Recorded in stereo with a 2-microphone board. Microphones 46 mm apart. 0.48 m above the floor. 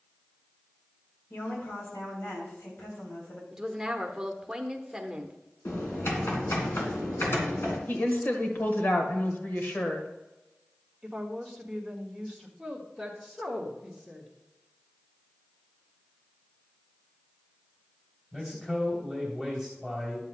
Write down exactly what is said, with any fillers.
He only paused now and then to take pencil notes of it. It was an hour full of poignant sentiment. He instantly pulled it out and was reassured. If I was to be of any use to... Well, that's so, he said. Mexico laid waste by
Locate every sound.
1.3 s a woman speaking: 65° left (ahead or behind), 3 m
3.5 s a woman speaking: 10° right (ahead or behind), 0.9 m
5.7 s typing on a keyboard: 65° left (ahead or behind), 2.5 m
7.9 s a woman speaking: 45° left (ahead or behind), 1.5 m
11.0 s a woman speaking: centre (ahead or behind), 1.6 m
12.6 s a woman speaking: centre (ahead or behind), 1.3 m
18.3 s a man speaking: 15° left (ahead or behind), 2.5 m